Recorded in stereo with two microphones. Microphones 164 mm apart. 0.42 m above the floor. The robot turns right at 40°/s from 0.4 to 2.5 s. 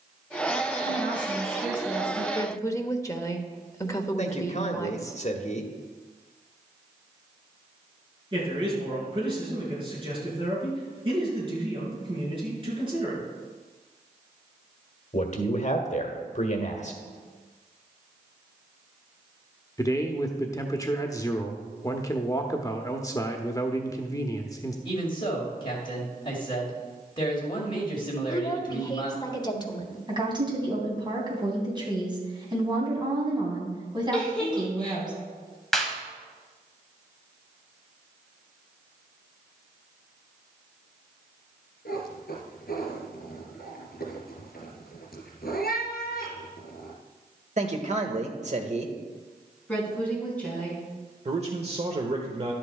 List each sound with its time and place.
0.8 s a woman speaking: 155° left, 2.5 m; by 2.2 s 145° right, 2.5 m
2.4 s a woman speaking: 25° left (ahead or behind), 1.1 m; by 5.2 s 20° left (ahead or behind), 1.1 m
4.2 s a man speaking: 45° left (ahead or behind), 1.3 m
8.3 s a man speaking: 30° right (ahead or behind), 5 m
15.1 s a man speaking: 45° left (ahead or behind), 1.4 m
19.8 s a man speaking: 20° left (ahead or behind), 0.9 m
24.9 s a man speaking: 30° left (ahead or behind), 2 m
28.3 s a woman speaking: 25° left (ahead or behind), 1.5 m
30.1 s a woman speaking: 25° right (ahead or behind), 3 m
34.1 s a giggle: 5° left (ahead or behind), 2.5 m
35.7 s a clap: centre (ahead or behind), 1.6 m
41.9 s a cat meowing: 70° left (ahead or behind), 3.5 m
47.6 s a man speaking: 45° right (ahead or behind), 1.3 m
49.7 s a woman speaking: 10° left (ahead or behind), 4.5 m
51.2 s a man speaking: 40° right (ahead or behind), 1.0 m